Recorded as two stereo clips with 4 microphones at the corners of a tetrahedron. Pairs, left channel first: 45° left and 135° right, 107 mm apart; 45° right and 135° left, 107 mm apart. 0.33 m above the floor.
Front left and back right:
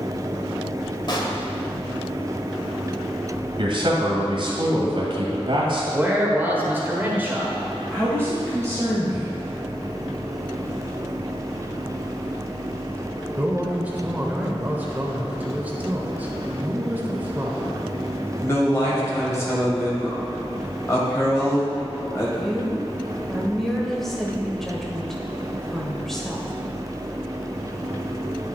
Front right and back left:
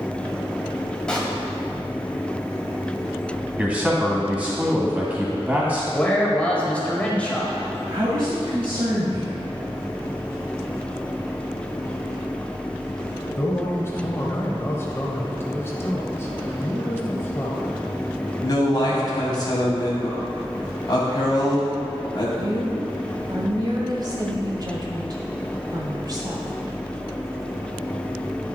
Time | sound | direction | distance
1.1 | a pop | 35° left | 1.2 m
3.6 | a man speaking | 150° right | 2 m
5.9 | a man speaking | 100° right | 1.3 m
7.9 | a man speaking | 110° left | 1.6 m
13.4 | a man speaking | 80° right | 1.1 m
18.4 | a man speaking | 10° right | 2 m
22.4 | a woman speaking | 130° left | 1.2 m